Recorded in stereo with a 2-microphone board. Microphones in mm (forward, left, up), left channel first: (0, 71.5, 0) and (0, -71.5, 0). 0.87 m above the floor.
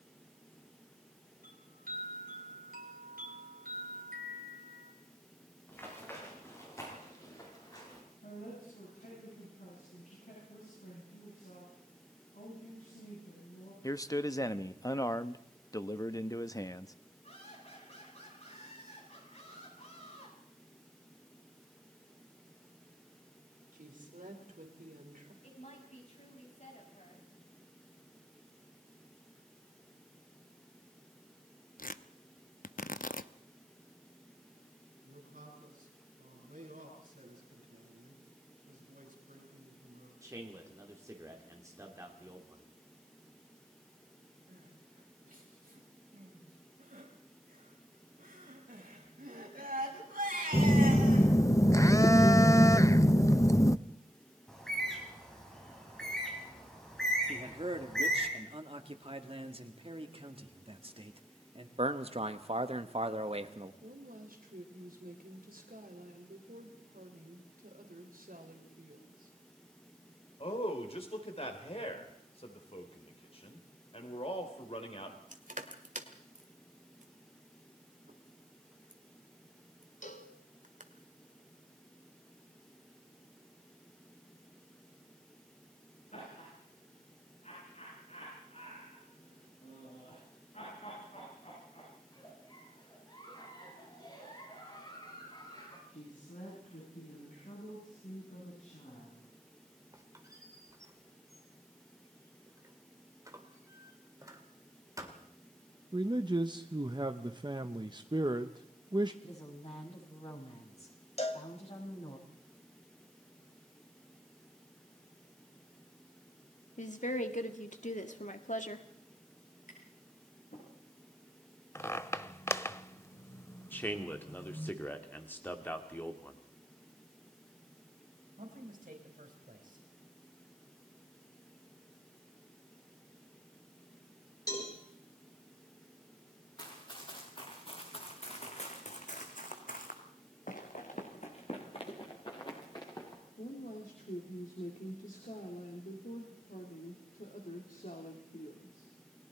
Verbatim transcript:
Here stood his enemy, unarmed, delivered into his hands. She slept with the untrustworthy. It might be truly said of her. Shane lit another cigarette and stubbed out the old one. Occupied lands in Perry County, that state, and Byrne was drawing farther and farther away from the... One last trip he was making to Skyland before departing to other Sally fields. Oh, just look at that hair, said the folk in the kitchen, and we're all for running out. Religious who have the family spirit wish it is a land of romance, founded on the north. It is very good of you to do this for my pleasure. Shane lit another cigarette and stubbed out the old one. Nothing must take the first place. He was making to Skyland before departing to other Sally fields.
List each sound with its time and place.
1.4 s a chime: 80° right, 6 m
5.7 s running footsteps: 15° left (ahead or behind), 9 m; by 8.0 s 25° left (ahead or behind), 10 m
8.2 s a woman speaking: 80° left, 9.5 m
13.8 s a man speaking: 25° left (ahead or behind), 0.9 m
17.2 s laughter: 50° left (ahead or behind), 8.5 m
23.7 s a woman speaking: 75° right (ahead or behind), 4 m
25.4 s a woman speaking: 55° left (ahead or behind), 6.5 m
31.8 s tearing paper: 70° left (ahead or behind), 0.6 m
35.0 s a man speaking: 70° right (ahead or behind), 9 m
40.2 s a man speaking: 20° right (ahead or behind), 2.5 m
44.5 s crying: 70° right (ahead or behind), 6 m
50.5 s a phone buzzing: 20° left (ahead or behind), 0.6 m
54.5 s a bird: 5° left (ahead or behind), 6 m
57.3 s a man speaking: 40° right (ahead or behind), 2.0 m
61.8 s a man speaking: 45° right (ahead or behind), 1.3 m
63.8 s a woman speaking: 85° right, 3 m
70.4 s a man speaking: 40° left (ahead or behind), 3.5 m
75.3 s crushing: 65° right (ahead or behind), 1.8 m
80.0 s a cowbell: 60° left (ahead or behind), 1.8 m
86.1 s laughter: 50° left (ahead or behind), 9 m
92.0 s a giggle: 30° left (ahead or behind), 9.5 m
95.9 s a woman speaking: 65° left (ahead or behind), 9 m
99.9 s a squeak: 20° right (ahead or behind), 2 m
105.9 s a man speaking: 30° right (ahead or behind), 0.9 m
109.2 s a woman speaking: 50° left (ahead or behind), 6 m
111.2 s a cowbell: 45° left (ahead or behind), 1.9 m
116.8 s a woman speaking: 60° left (ahead or behind), 1.8 m
119.7 s tapping: 70° left (ahead or behind), 6 m
121.8 s a squeak: 20° left (ahead or behind), 0.7 m
123.7 s a man speaking: 15° left (ahead or behind), 2 m
128.4 s a man speaking: 75° right (ahead or behind), 4 m
134.5 s a cowbell: 25° left (ahead or behind), 7 m
136.6 s running footsteps: 30° left (ahead or behind), 6 m; by 143.2 s 25° left (ahead or behind), 5 m
143.4 s a woman speaking: 65° left (ahead or behind), 3 m